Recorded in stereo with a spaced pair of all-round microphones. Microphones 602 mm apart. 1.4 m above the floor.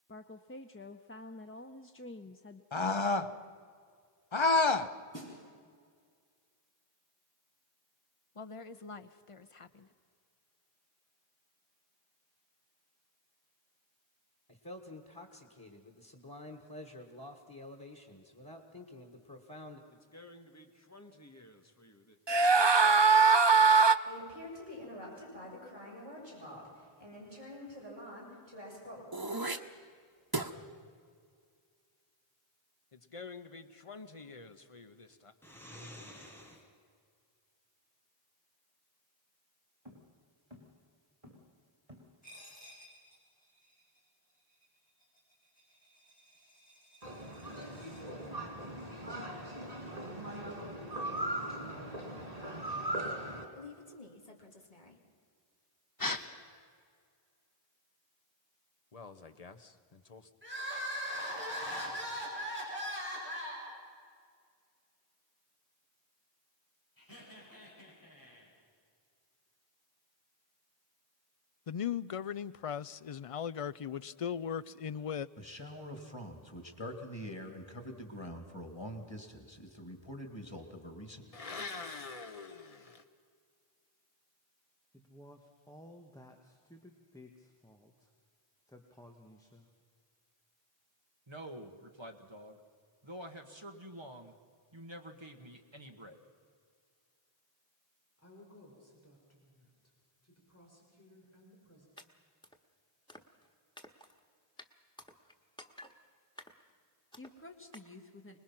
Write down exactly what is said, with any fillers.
Barkilphedro found that all his dreams had... Ah! Ah! While there is life, there is happiness. I felt intoxicated with the sublime pleasure of lofty elevations without thinking of the profound... It's going to be twenty years for you. This... We appeared to be interrupted by the crying of Archibald, and then turning to the lawn to ask what... It's going to be twenty years for you this time. Leave it to me, said Princess Mary. Wells, I guess. Until... The new governing press is an oligarchy which still works in with a shower of fronds which darkened the air and covered the ground for a long distance is the reported result of a recent... It was all that stupid pig's fault, said Posnetian. No, replied the dog. Though I have served you long, you never gave me any bread. I will go, said Doctor Durant, to the prosecutor and the president. He approached the youth with an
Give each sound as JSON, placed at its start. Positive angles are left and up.
{"t": 0.1, "sound": "a woman speaking", "side_deg": 20, "distance_m": 0.6}
{"t": 2.7, "sound": "a scream", "side_deg": 45, "distance_m": 1.0}
{"t": 5.1, "sound": "a snare drum", "side_deg": 30, "distance_m": 5.0}
{"t": 8.3, "sound": "a woman speaking", "side_deg": 55, "distance_m": 0.9}
{"t": 14.5, "sound": "a man speaking", "side_deg": 35, "distance_m": 1.5}
{"t": 19.9, "sound": "a man speaking", "side_deg": 25, "distance_m": 1.6}
{"t": 22.3, "sound": "a scream", "side_deg": -45, "distance_m": 0.7}
{"t": 24.1, "sound": "a woman speaking", "side_deg": -40, "distance_m": 7.5}
{"t": 29.1, "sound": "throat clearing", "side_deg": -35, "distance_m": 0.9}
{"t": 32.9, "sound": "a man speaking", "side_deg": 55, "distance_m": 1.2}
{"t": 35.4, "sound": "snoring", "side_deg": 5, "distance_m": 2.5}
{"t": 39.9, "sound": "footsteps", "side_deg": -40, "distance_m": 5.0}
{"t": 42.2, "sound": "a dropped coin", "side_deg": 15, "distance_m": 5.5}
{"t": 47.0, "sound": "a bird", "side_deg": -80, "distance_m": 3.0}
{"t": 53.5, "sound": "a woman speaking", "side_deg": 70, "distance_m": 2.5}
{"t": 56.0, "sound": "a gasp", "side_deg": 30, "distance_m": 1.0}
{"t": 58.9, "sound": "a man speaking", "side_deg": 70, "distance_m": 1.2}
{"t": 60.4, "sound": "crying", "side_deg": -15, "distance_m": 6.5}
{"t": 67.0, "sound": "laughter", "side_deg": 30, "distance_m": 5.5}
{"t": 71.7, "sound": "a man speaking", "side_deg": 60, "distance_m": 0.6}
{"t": 75.4, "sound": "a man speaking", "side_deg": 45, "distance_m": 2.5}
{"t": 81.3, "sound": "a blender", "side_deg": 65, "distance_m": 1.1}
{"t": 84.9, "sound": "a man speaking", "side_deg": 5, "distance_m": 1.3}
{"t": 91.3, "sound": "a man speaking", "side_deg": -45, "distance_m": 1.5}
{"t": 98.2, "sound": "a woman speaking", "side_deg": 25, "distance_m": 4.5}
{"t": 102.0, "sound": "chopping", "side_deg": 5, "distance_m": 1.1}
{"t": 107.2, "sound": "a woman speaking", "side_deg": 20, "distance_m": 1.7}